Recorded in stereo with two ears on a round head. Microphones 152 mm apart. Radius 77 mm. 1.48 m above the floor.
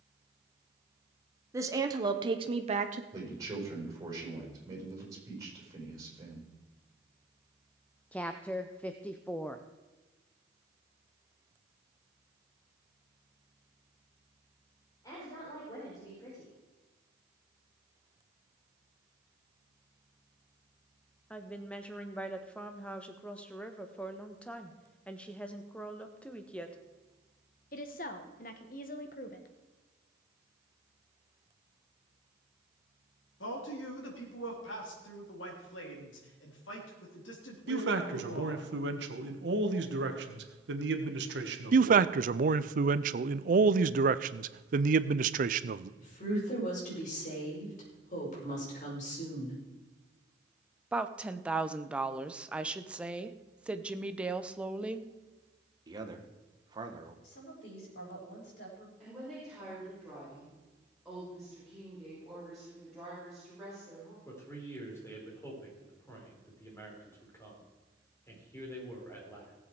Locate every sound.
1.5 s a woman speaking: 20° right (ahead or behind), 1.2 m; by 3.0 s 50° right (ahead or behind), 0.7 m
3.1 s a man speaking: 20° right (ahead or behind), 5 m
8.1 s a woman speaking: 10° left (ahead or behind), 0.6 m
15.0 s a woman speaking: 20° left (ahead or behind), 4 m
21.3 s a woman speaking: 5° left (ahead or behind), 1.2 m
27.7 s a woman speaking: 50° left (ahead or behind), 1.5 m
33.4 s a man speaking: 90° left, 3 m
37.7 s a man speaking: 65° right (ahead or behind), 1.5 m
41.7 s a man speaking: 50° right (ahead or behind), 0.6 m
46.0 s a woman speaking: 50° left (ahead or behind), 5.5 m
50.9 s a woman speaking: 5° right (ahead or behind), 0.8 m
55.9 s a man speaking: 25° right (ahead or behind), 1.6 m
57.2 s a woman speaking: 65° left (ahead or behind), 5 m
59.0 s a woman speaking: centre (ahead or behind), 6 m
64.2 s a man speaking: 15° left (ahead or behind), 4.5 m